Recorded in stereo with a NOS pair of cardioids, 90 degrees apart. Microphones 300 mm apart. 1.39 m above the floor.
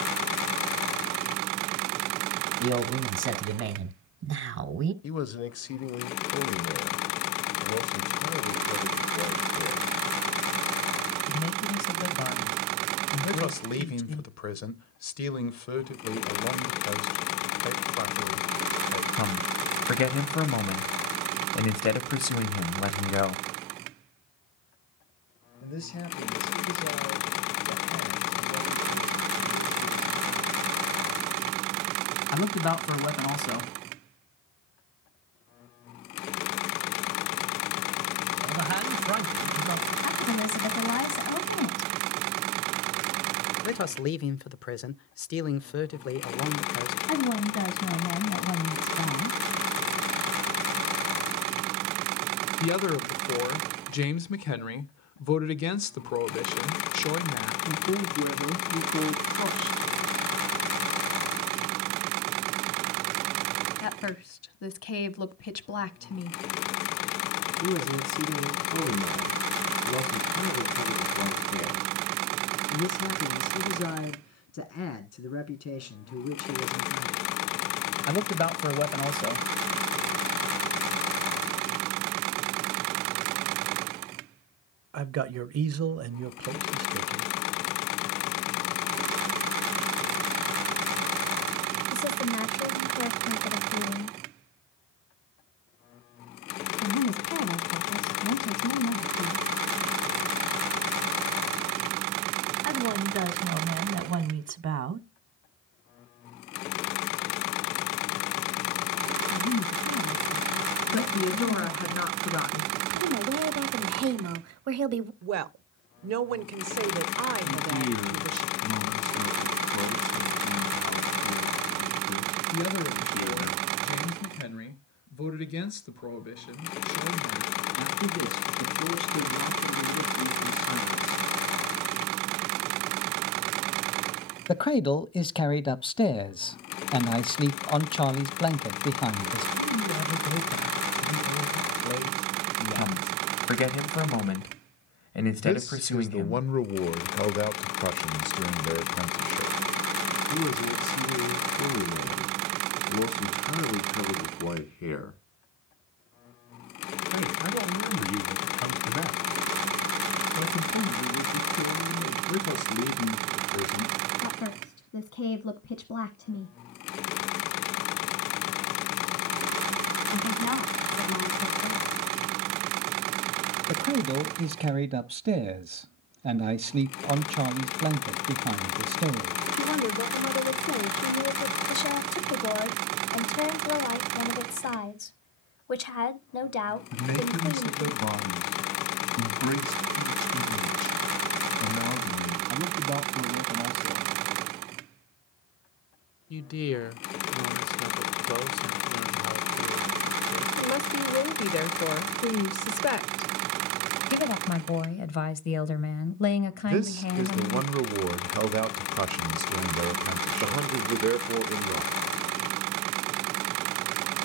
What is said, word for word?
The old woman said to the maiden, "Now we..." He was an exceedingly holy man, and also entirely devoted to his wife's will. The makings of their body. With us leaving for the prison, stealing furtively along the coast, take flattery, take... Come, forget him for a moment, and instead of pursuing him, let him go. And this happened as he desired the hands of I looked about for a weapon also. Well, the hand right. How could Elizabeth Eliza open it? Let us leave him for the present, stealing furtively along the coast. And one does know then that one meets God. The other of the four, James McHenry, voted against the prohibition, showing that the fourth weather we call frost. At first, this cave looked pitch black to me. He was an exceedingly holy man, who also entirely covered his wife's hair. In this happiness, he desired to add to the reputation to which he was entitled. I looked about for a weapon also. I've got your easel and your place is taken. This is the natural and correct method of healing. And when it's paradise practice, one takes no notice of it. And one does know men that one meets about. But Theodora had not forgotten. Come away back in the haymow, where he'll be... Well, no one can say that I have added to the sh- The other of the four, James McHenry, voted against the prohibition, showing that... After this, the four stood watching in silence. The cradle is carried upstairs, and I sleep on Charlie's blanket behind us. Come, forget him for a moment, and instead this of pursuing him... This is the one reward held out to Prussians during their apprenticeship. He was an exceedingly holy man, who also entirely covered with white hair. Hey, I don't remember you when it comes to that. What's important is that you with us leaving the prison. At first, this cave looked pitch black to me. I think not, said my instructor. The cradle is carried upstairs, and I sleep on Charlie's blanket behind the stove. She wondered what her mother would say if she knew that the sheriff took the board and turned to the light one of its sides, which had, no doubt, the been cleaned. Of their bodies embraced each image, amalgamated. I looked about for a weapon also. You dear, Mona snuggled close and learned how it feels. It must be Willoughby, therefore, whom you suspect. Give it up, my boy, advised the elder man, laying a kindly this hand on This is the one reward held out to Prussians during their apprenticeship. The hundred were therefore in luck.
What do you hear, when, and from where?
2.6 s a man speaking: 60° right, 0.9 m
5.0 s a man speaking: 60° left, 0.8 m
11.3 s a man speaking: 45° left, 0.7 m
13.2 s a man speaking: 70° left, 1.0 m
19.2 s a man speaking: 60° left, 1.0 m
25.6 s a man speaking: 70° left, 2 m
32.3 s a man speaking: 55° left, 1.0 m
38.4 s a man speaking: 70° right, 0.9 m
40.0 s a woman speaking: 60° left, 1.2 m
43.6 s a man speaking: 50° left, 0.6 m
47.1 s a woman speaking: 45° left, 0.9 m
52.6 s a man speaking: 70° left, 0.8 m
57.6 s a woman speaking: 60° left, 1.3 m
63.8 s a woman speaking: 60° left, 1.0 m
67.6 s a man speaking: 70° left, 1.5 m
72.7 s a man speaking: 60° left, 1.2 m
78.1 s a man speaking: 30° left, 0.6 m
84.9 s a man speaking: 60° right, 0.6 m
91.9 s a woman speaking: 35° left, 0.6 m
96.8 s a woman speaking: 65° left, 1.3 m
102.7 s a woman speaking: 60° right, 0.8 m
109.3 s a woman speaking: 60° left, 1.2 m
110.9 s a woman speaking: 70° left, 1.7 m
112.7 s a woman speaking: 65° right, 0.8 m
115.2 s a woman speaking: 65° right, 0.7 m
117.4 s a man speaking: 60° left, 1.3 m
122.5 s a man speaking: 70° left, 2 m
127.8 s a man speaking: 65° left, 1.5 m
134.5 s a man speaking: 20° left, 0.6 m
139.6 s a man speaking: 70° left, 1.1 m
142.8 s a man speaking: 70° left, 1.2 m
145.4 s a man speaking: 40° left, 0.5 m
150.3 s a man speaking: 70° left, 1.7 m
157.1 s a man speaking: 70° left, 1.3 m
160.3 s a man speaking: 60° left, 1.3 m
162.3 s a man speaking: 65° left, 1.8 m
164.2 s a woman speaking: 55° left, 1.1 m
170.1 s a woman speaking: 70° left, 1.6 m
173.7 s a man speaking: 30° right, 0.6 m
179.5 s a woman speaking: 60° left, 0.7 m
181.7 s a woman speaking: 65° left, 1.2 m
186.9 s a man speaking: 65° left, 1.2 m
192.5 s a man speaking: 30° right, 0.6 m
196.3 s a man speaking: 55° left, 0.6 m
200.6 s a woman speaking: 60° left, 0.7 m
204.1 s a woman speaking: 60° left, 1.0 m
206.7 s a man speaking: 65° right, 0.7 m
210.4 s a man speaking: 65° right, 0.6 m